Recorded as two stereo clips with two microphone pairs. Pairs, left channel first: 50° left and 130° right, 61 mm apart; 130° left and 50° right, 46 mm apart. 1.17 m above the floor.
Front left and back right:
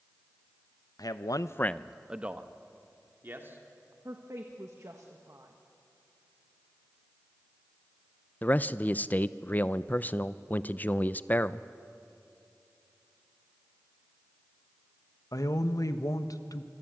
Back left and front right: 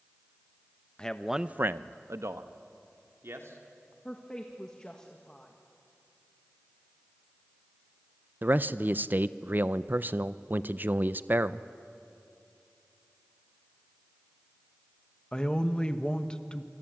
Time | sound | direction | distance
1.0 | a man speaking | 55° left | 1.0 m
4.0 | a woman speaking | 160° right | 1.6 m
8.4 | a man speaking | 10° right | 0.6 m
15.3 | a man speaking | 60° left | 1.3 m